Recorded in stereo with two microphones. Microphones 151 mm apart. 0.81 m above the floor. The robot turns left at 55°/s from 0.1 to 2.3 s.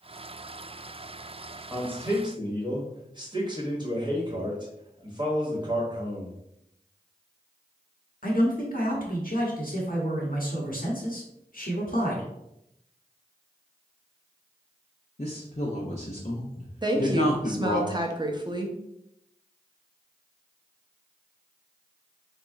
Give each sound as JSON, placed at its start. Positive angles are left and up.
{"t": 1.7, "sound": "a man speaking", "azimuth_deg": -5, "distance_m": 1.4}
{"t": 8.2, "sound": "a man speaking", "side_deg": 60, "distance_m": 1.2}
{"t": 15.2, "sound": "a woman speaking", "side_deg": 45, "distance_m": 0.6}
{"t": 16.8, "sound": "a woman speaking", "side_deg": -30, "distance_m": 0.7}